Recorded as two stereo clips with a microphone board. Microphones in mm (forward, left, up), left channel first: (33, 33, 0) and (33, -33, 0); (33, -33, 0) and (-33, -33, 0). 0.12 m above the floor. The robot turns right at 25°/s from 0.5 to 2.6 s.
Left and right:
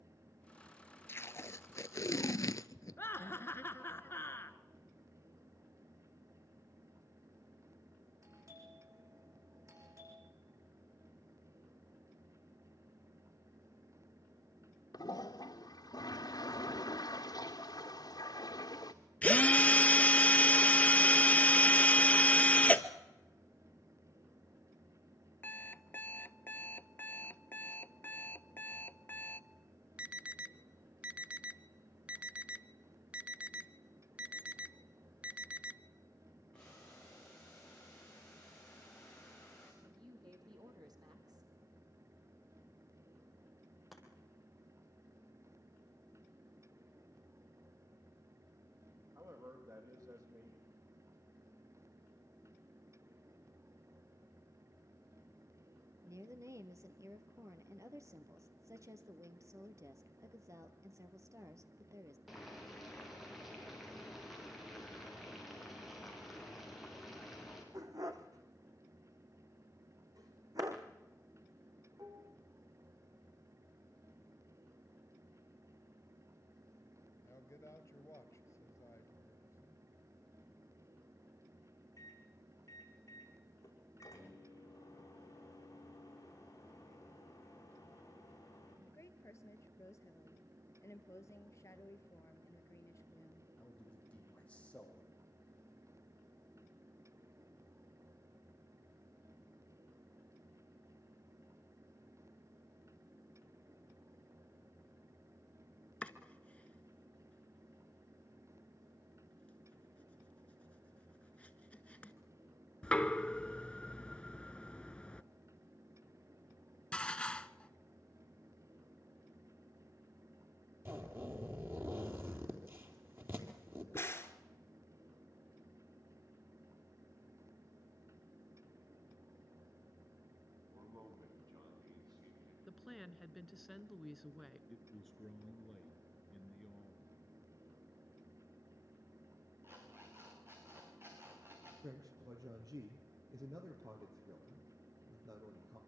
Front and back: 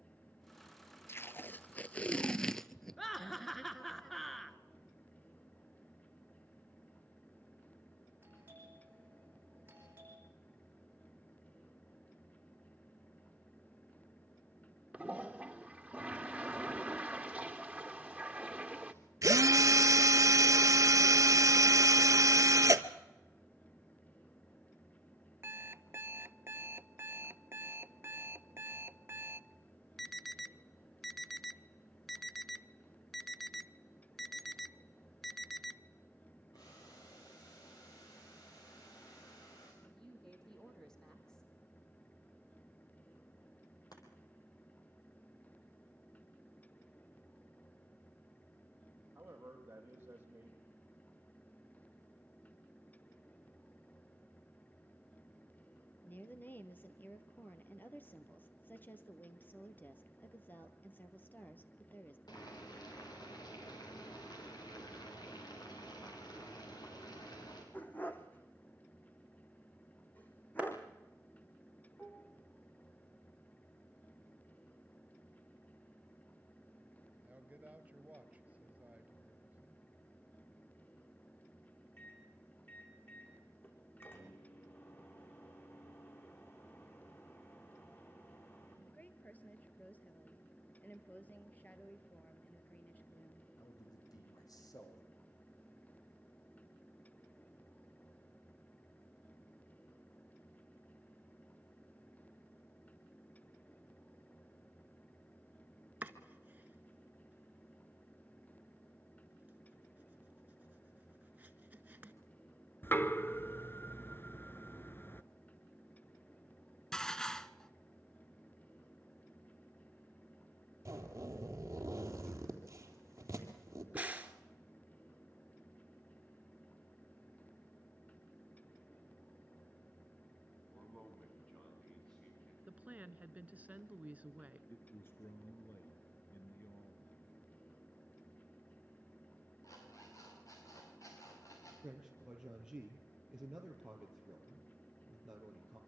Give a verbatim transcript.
That is, that's me. Near the name is an ear of corn and other symbols, such as the winged solar disk, a gazelle, and several stars, but there is... Now get out your watch, says I to Murchison. A great personage rose heavily, an imposing, shadowy form in the greenish gloom. I will do the deed myself. The plan had been to send Louise away. It was growing late in the autumn. French Rajanji is another pocket thriller with not only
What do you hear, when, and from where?
1.1 s tape being pulled: 40° left, 0.7 m; by 3.0 s 80° left, 0.7 m
3.0 s laughter: 85° left, 1.7 m
8.2 s a doorbell: 120° right, 8.5 m
14.9 s a toilet flushing: 100° left, 1.8 m
19.2 s a drill: 155° left, 1.2 m
25.4 s an alarm clock: 140° left, 0.7 m
30.0 s an alarm: 80° right, 0.8 m
36.5 s boiling: 15° left, 9 m
39.8 s a woman speaking: 80° right, 5 m
43.9 s chopping: straight ahead, 4.5 m
49.1 s a man speaking: 120° right, 5.5 m
56.0 s a woman speaking: 60° right, 2 m
62.3 s boiling: straight ahead, 9.5 m
67.7 s a dog barking: 65° right, 2.5 m
70.6 s a clap: 110° right, 5 m
72.0 s dishes clattering: 65° right, 4.5 m
77.2 s a man speaking: 115° left, 2 m
82.0 s a microwave: 55° left, 7.5 m
88.9 s a woman speaking: 60° left, 2.5 m
93.6 s a man speaking: 20° left, 7 m
106.0 s chopping: 140° left, 1.7 m
112.8 s knocking: 25° left, 0.9 m
116.9 s dishes clattering: 55° left, 0.8 m
120.8 s a zipper: 140° right, 3.5 m
123.9 s a crack: 120° left, 2 m
130.7 s a man speaking: 80° right, 10 m
132.7 s a woman speaking: 175° right, 1.1 m
134.7 s a man speaking: 5° left, 1.8 m
139.6 s an alarm clock: 35° right, 9.5 m
141.8 s a man speaking: 105° right, 3.5 m